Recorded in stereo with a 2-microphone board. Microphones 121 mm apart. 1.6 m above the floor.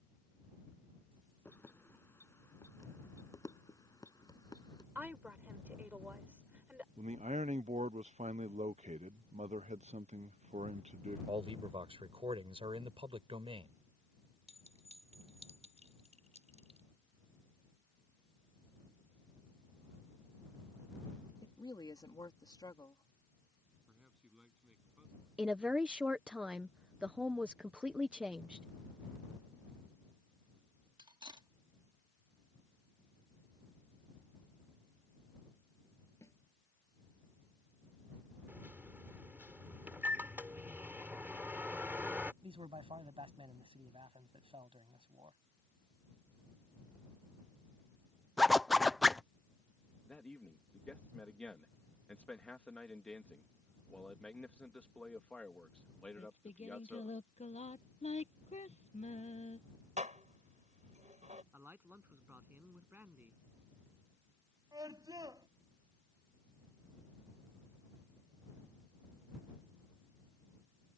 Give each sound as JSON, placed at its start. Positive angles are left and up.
{"t": 1.4, "sound": "keys jangling", "side_deg": 20}
{"t": 5.0, "sound": "a woman speaking", "side_deg": -10}
{"t": 7.0, "sound": "a man speaking", "side_deg": -75}
{"t": 11.3, "sound": "a man speaking", "side_deg": -50}
{"t": 14.5, "sound": "a clink", "side_deg": -65}
{"t": 21.4, "sound": "a woman speaking", "side_deg": 35}
{"t": 23.9, "sound": "a man speaking", "side_deg": -5}
{"t": 25.4, "sound": "a woman speaking", "side_deg": -10}
{"t": 31.0, "sound": "cutlery clinking", "side_deg": -40}
{"t": 36.2, "sound": "a snare drum", "side_deg": 25}
{"t": 38.5, "sound": "a microwave", "side_deg": -15}
{"t": 42.4, "sound": "a man speaking", "side_deg": -50}
{"t": 48.4, "sound": "a zipper", "side_deg": -5}
{"t": 50.1, "sound": "a man speaking", "side_deg": 10}
{"t": 56.2, "sound": "singing", "side_deg": 70}
{"t": 60.0, "sound": "dishes clattering", "side_deg": -85}
{"t": 61.5, "sound": "a man speaking", "side_deg": -15}
{"t": 64.7, "sound": "a scream", "side_deg": -35}